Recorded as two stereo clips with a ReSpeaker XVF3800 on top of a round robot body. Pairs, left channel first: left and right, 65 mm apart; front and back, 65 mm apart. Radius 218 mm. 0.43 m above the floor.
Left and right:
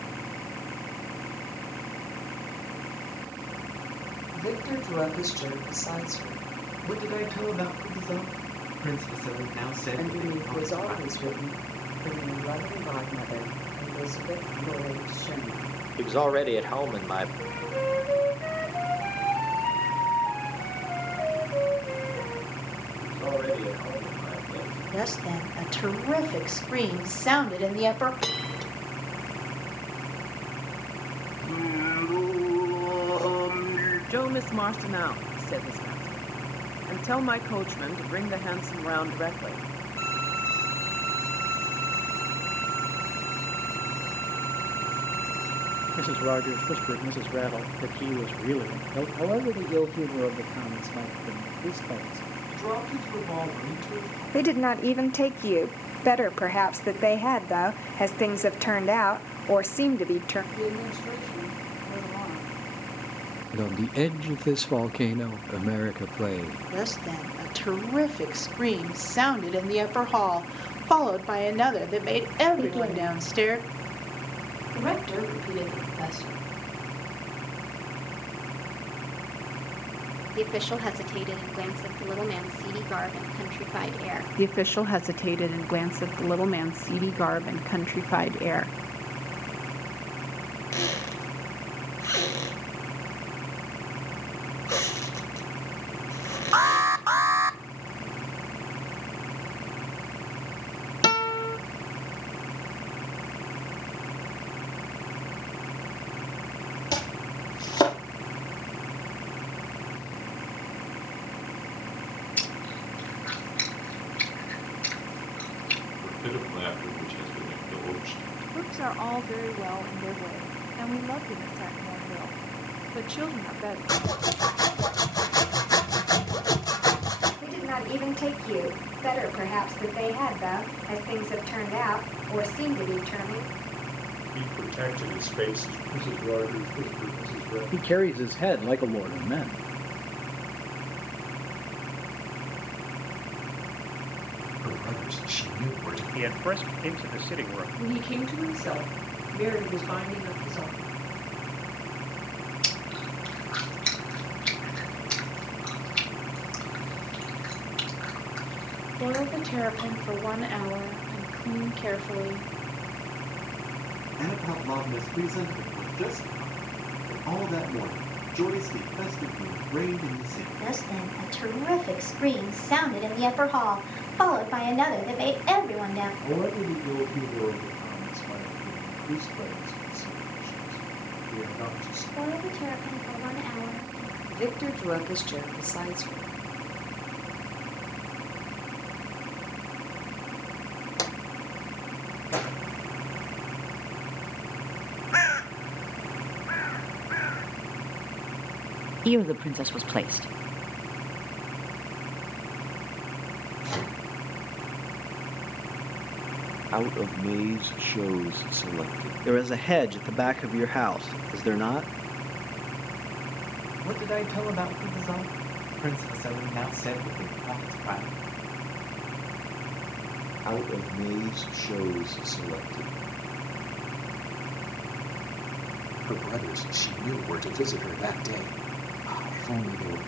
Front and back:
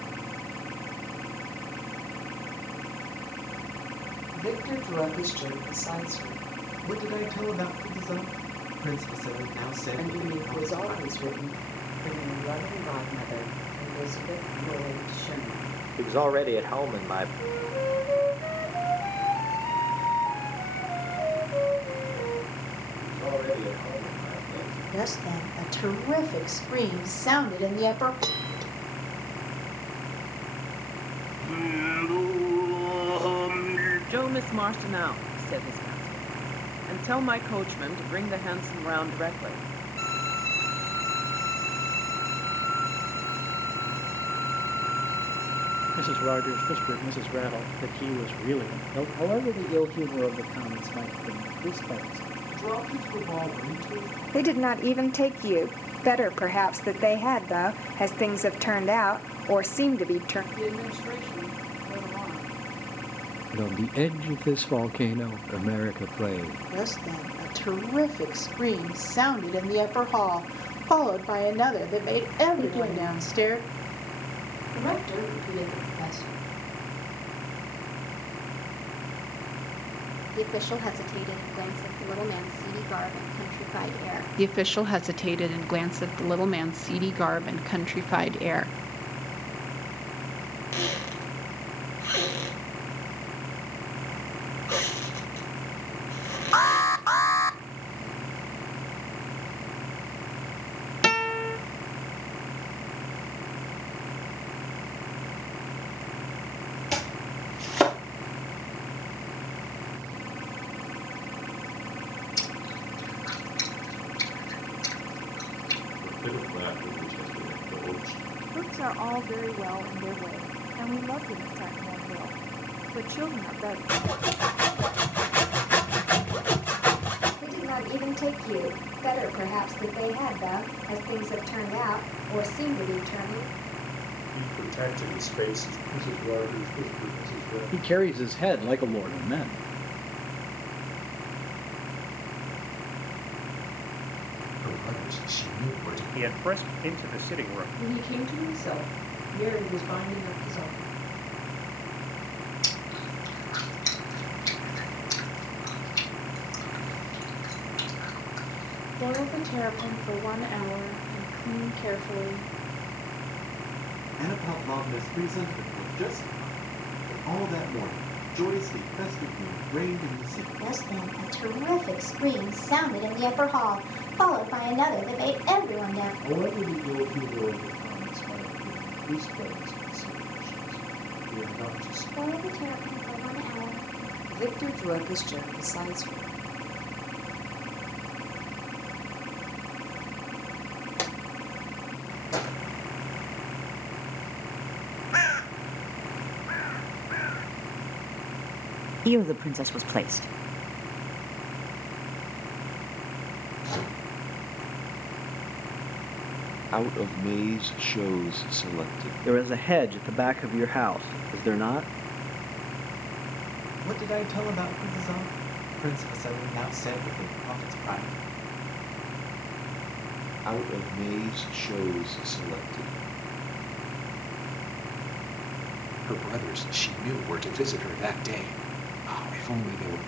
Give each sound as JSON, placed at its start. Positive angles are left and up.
{"t": 4.3, "sound": "a woman speaking", "azimuth_deg": 55, "distance_m": 5.0}
{"t": 6.8, "sound": "a man speaking", "azimuth_deg": 20, "distance_m": 6.0}
{"t": 10.0, "sound": "a woman speaking", "azimuth_deg": 50, "distance_m": 4.0}
{"t": 16.0, "sound": "a man speaking", "azimuth_deg": 170, "distance_m": 1.3}
{"t": 17.4, "sound": "a flute", "azimuth_deg": 10, "distance_m": 7.0}
{"t": 23.0, "sound": "a man speaking", "azimuth_deg": 25, "distance_m": 9.0}
{"t": 24.9, "sound": "a woman speaking", "azimuth_deg": 15, "distance_m": 4.0}
{"t": 28.2, "sound": "a bell", "azimuth_deg": 180, "distance_m": 0.9}
{"t": 31.4, "sound": "singing", "azimuth_deg": 95, "distance_m": 1.8}
{"t": 34.1, "sound": "a woman speaking", "azimuth_deg": 130, "distance_m": 1.0}
{"t": 40.0, "sound": "a violin", "azimuth_deg": 40, "distance_m": 3.0}
{"t": 46.0, "sound": "a man speaking", "azimuth_deg": 45, "distance_m": 1.2}
{"t": 49.2, "sound": "a man speaking", "azimuth_deg": -50, "distance_m": 1.2}
{"t": 52.5, "sound": "a man speaking", "azimuth_deg": -10, "distance_m": 6.5}
{"t": 54.3, "sound": "a woman speaking", "azimuth_deg": 45, "distance_m": 1.1}
{"t": 60.5, "sound": "a woman speaking", "azimuth_deg": 100, "distance_m": 3.5}
{"t": 63.5, "sound": "a man speaking", "azimuth_deg": 20, "distance_m": 0.8}
{"t": 66.7, "sound": "a woman speaking", "azimuth_deg": 0, "distance_m": 2.0}
{"t": 72.6, "sound": "a woman speaking", "azimuth_deg": -10, "distance_m": 2.5}
{"t": 74.8, "sound": "a woman speaking", "azimuth_deg": 0, "distance_m": 5.5}
{"t": 80.3, "sound": "a woman speaking", "azimuth_deg": 0, "distance_m": 2.5}
{"t": 84.4, "sound": "a woman speaking", "azimuth_deg": 100, "distance_m": 0.8}
{"t": 90.7, "sound": "a squeak", "azimuth_deg": 50, "distance_m": 2.5}
{"t": 96.5, "sound": "an alarm", "azimuth_deg": -40, "distance_m": 1.0}
{"t": 101.0, "sound": "a guitar", "azimuth_deg": 80, "distance_m": 0.7}
{"t": 106.9, "sound": "chopping", "azimuth_deg": 85, "distance_m": 2.5}
{"t": 112.4, "sound": "chewing", "azimuth_deg": 25, "distance_m": 9.5}
{"t": 116.0, "sound": "a man speaking", "azimuth_deg": 0, "distance_m": 7.5}
{"t": 118.5, "sound": "a woman speaking", "azimuth_deg": -160, "distance_m": 1.3}
{"t": 123.9, "sound": "sawing", "azimuth_deg": 60, "distance_m": 1.0}
{"t": 127.4, "sound": "a woman speaking", "azimuth_deg": 20, "distance_m": 5.0}
{"t": 134.3, "sound": "a man speaking", "azimuth_deg": -25, "distance_m": 4.0}
{"t": 135.9, "sound": "a man speaking", "azimuth_deg": 25, "distance_m": 8.5}
{"t": 137.7, "sound": "a man speaking", "azimuth_deg": 55, "distance_m": 1.3}
{"t": 144.6, "sound": "a man speaking", "azimuth_deg": -10, "distance_m": 5.0}
{"t": 146.2, "sound": "a man speaking", "azimuth_deg": -145, "distance_m": 1.0}
{"t": 147.8, "sound": "a woman speaking", "azimuth_deg": -5, "distance_m": 8.0}
{"t": 152.6, "sound": "chewing", "azimuth_deg": 15, "distance_m": 4.0}
{"t": 159.0, "sound": "a woman speaking", "azimuth_deg": 5, "distance_m": 3.5}
{"t": 164.2, "sound": "a man speaking", "azimuth_deg": 35, "distance_m": 6.0}
{"t": 170.6, "sound": "a woman speaking", "azimuth_deg": 15, "distance_m": 5.0}
{"t": 176.2, "sound": "a man speaking", "azimuth_deg": 35, "distance_m": 5.0}
{"t": 182.2, "sound": "a woman speaking", "azimuth_deg": 15, "distance_m": 4.5}
{"t": 184.3, "sound": "a woman speaking", "azimuth_deg": 20, "distance_m": 3.0}
{"t": 191.0, "sound": "a drawer", "azimuth_deg": 60, "distance_m": 1.5}
{"t": 192.3, "sound": "a gunshot", "azimuth_deg": 30, "distance_m": 7.0}
{"t": 195.1, "sound": "a bird", "azimuth_deg": 45, "distance_m": 1.0}
{"t": 199.1, "sound": "a man speaking", "azimuth_deg": -145, "distance_m": 0.8}
{"t": 203.6, "sound": "a microwave", "azimuth_deg": -5, "distance_m": 7.5}
{"t": 206.7, "sound": "a man speaking", "azimuth_deg": -60, "distance_m": 0.8}
{"t": 209.2, "sound": "a man speaking", "azimuth_deg": -165, "distance_m": 0.9}
{"t": 213.8, "sound": "a man speaking", "azimuth_deg": 30, "distance_m": 3.5}
{"t": 220.4, "sound": "a man speaking", "azimuth_deg": 80, "distance_m": 2.5}
{"t": 226.1, "sound": "a man speaking", "azimuth_deg": 90, "distance_m": 2.0}